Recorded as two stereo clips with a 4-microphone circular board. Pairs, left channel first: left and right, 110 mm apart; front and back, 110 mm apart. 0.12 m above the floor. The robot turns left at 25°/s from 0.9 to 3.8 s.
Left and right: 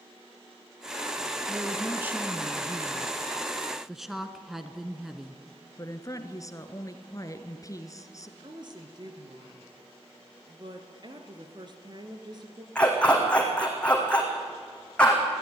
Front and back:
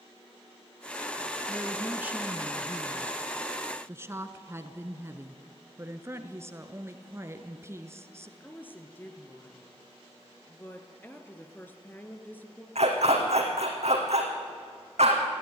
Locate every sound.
1.5 s a woman speaking: 115° right, 1.1 m; by 5.4 s 175° right, 1.1 m
5.8 s a woman speaking: 130° left, 1.3 m
8.4 s a woman speaking: 65° right, 2 m
12.8 s a dog barking: 170° left, 3.5 m